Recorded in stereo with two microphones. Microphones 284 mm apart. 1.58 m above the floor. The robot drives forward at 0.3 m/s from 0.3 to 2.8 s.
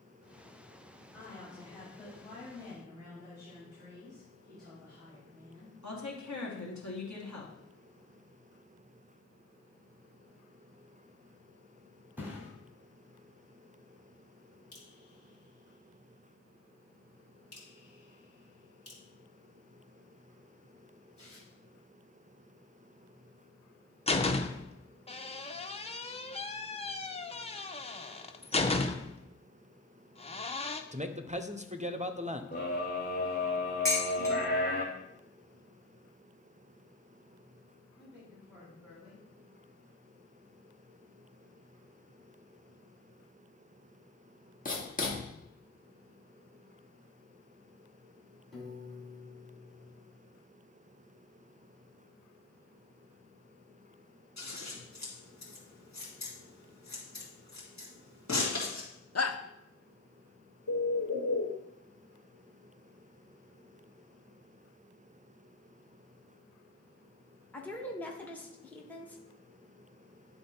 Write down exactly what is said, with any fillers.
I ought to have put wire netting around those young trees, he told the hired man. I'll take care of it until you get help. To make the peasants forget about the land. I beg your pardon, Burley. Are there any Methodist heathens?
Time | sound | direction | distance
1.1 | a woman speaking | 15° right (ahead or behind) | 4.5 m
5.8 | a woman speaking | 80° left | 1.9 m
12.2 | a thud | 5° right (ahead or behind) | 2.5 m
14.7 | dripping | 55° left (ahead or behind) | 2.5 m
21.2 | tearing paper | 15° right (ahead or behind) | 4.5 m
24.1 | a door slam | 20° left (ahead or behind) | 0.6 m
30.9 | a man speaking | 25° right (ahead or behind) | 0.6 m
32.5 | a scream | 35° left (ahead or behind) | 1.0 m
33.9 | dishes clattering | 10° left (ahead or behind) | 1.7 m
38.0 | a man speaking | 5° right (ahead or behind) | 4.5 m
44.6 | writing | 30° left (ahead or behind) | 1.5 m
48.5 | a piano | centre (ahead or behind) | 1.7 m
54.4 | scissors | 70° left (ahead or behind) | 2 m
59.1 | a shout | 60° left (ahead or behind) | 0.7 m
60.7 | a bird | 70° left (ahead or behind) | 0.9 m
67.5 | a woman speaking | 5° left (ahead or behind) | 1.4 m